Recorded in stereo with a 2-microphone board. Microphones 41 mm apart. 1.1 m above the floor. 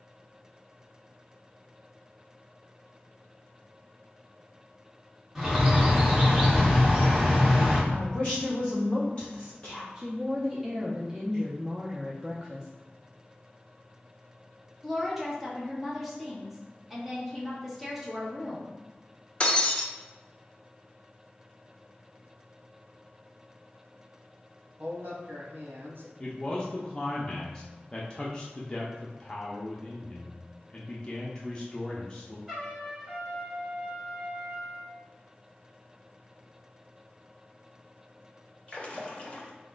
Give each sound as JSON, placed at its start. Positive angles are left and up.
{"t": 5.3, "sound": "a bird", "side_deg": 0, "distance_m": 1.2}
{"t": 7.9, "sound": "a woman speaking", "side_deg": 30, "distance_m": 1.8}
{"t": 9.9, "sound": "a woman speaking", "side_deg": -15, "distance_m": 0.6}
{"t": 14.8, "sound": "a woman speaking", "side_deg": -5, "distance_m": 1.1}
{"t": 19.4, "sound": "breaking glass", "side_deg": 30, "distance_m": 0.5}
{"t": 24.8, "sound": "a man speaking", "side_deg": -55, "distance_m": 1.0}
{"t": 26.2, "sound": "a man speaking", "side_deg": 15, "distance_m": 0.5}
{"t": 32.5, "sound": "a trumpet", "side_deg": -5, "distance_m": 1.4}
{"t": 38.7, "sound": "a splash", "side_deg": 30, "distance_m": 0.7}